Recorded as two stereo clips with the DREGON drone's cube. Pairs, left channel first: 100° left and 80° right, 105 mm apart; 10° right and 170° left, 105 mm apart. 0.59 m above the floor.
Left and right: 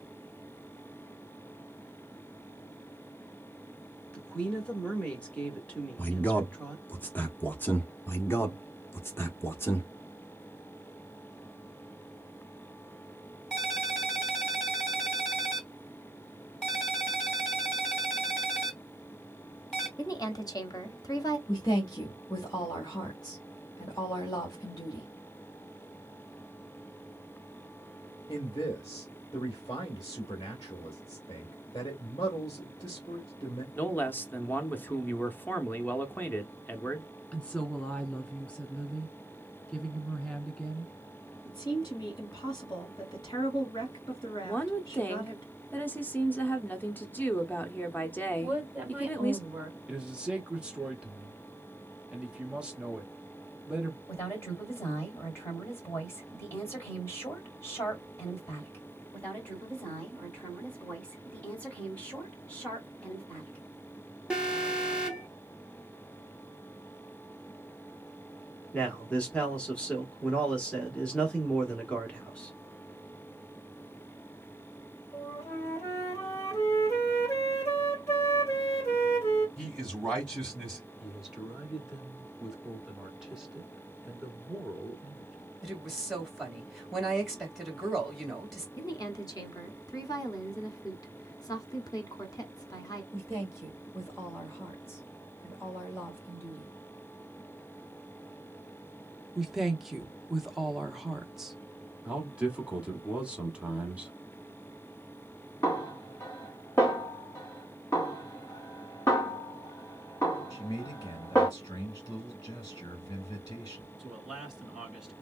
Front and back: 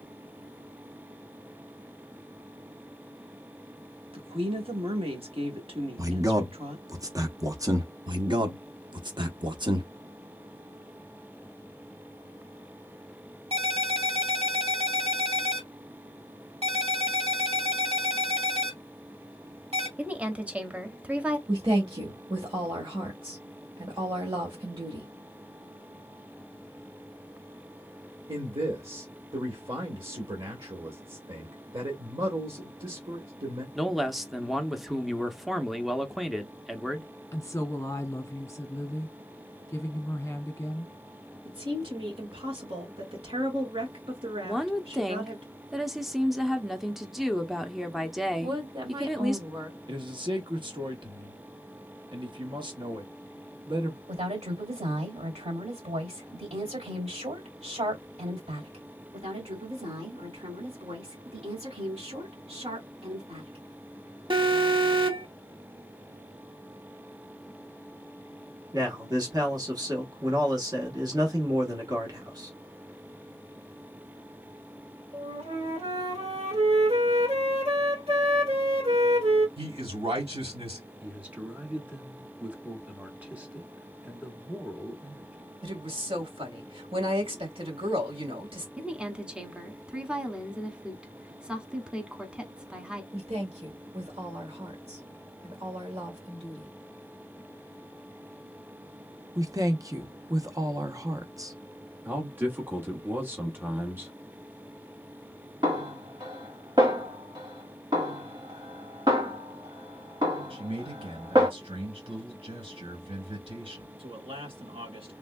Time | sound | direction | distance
4.1 | a woman speaking | 175° left | 1.4 m
6.0 | a man speaking | 155° left | 0.7 m
8.1 | a man speaking | 155° left | 0.9 m
13.5 | a ringtone | 175° right | 2.5 m
20.0 | a woman speaking | 100° left | 0.8 m
21.5 | a woman speaking | 140° left | 1.2 m
28.3 | a man speaking | 145° left | 1.1 m
33.8 | a man speaking | 85° left | 0.6 m
37.3 | a woman speaking | 30° left | 1.2 m
41.5 | a woman speaking | 150° left | 2.5 m
44.4 | a woman speaking | 85° left | 0.6 m
48.4 | a woman speaking | 150° right | 1.6 m
49.9 | a man speaking | 155° right | 1.1 m
54.1 | a woman speaking | 165° left | 2.5 m
59.1 | a woman speaking | 175° left | 1.7 m
64.3 | an alarm | 160° right | 1.0 m
68.7 | a man speaking | 170° left | 1.1 m
75.1 | a flute | 165° left | 1.7 m
79.6 | a man speaking | straight behind | 3 m
81.0 | a man speaking | 150° right | 1.3 m
85.6 | a woman speaking | 170° right | 2 m
88.8 | a woman speaking | 95° left | 1.1 m
93.1 | a woman speaking | 165° left | 2 m
99.3 | a woman speaking | 165° right | 0.8 m
102.0 | a man speaking | 145° right | 1.2 m
105.6 | a snare drum | 150° left | 1.7 m
110.5 | a man speaking | 150° left | 2.5 m
114.0 | a man speaking | 165° right | 2.5 m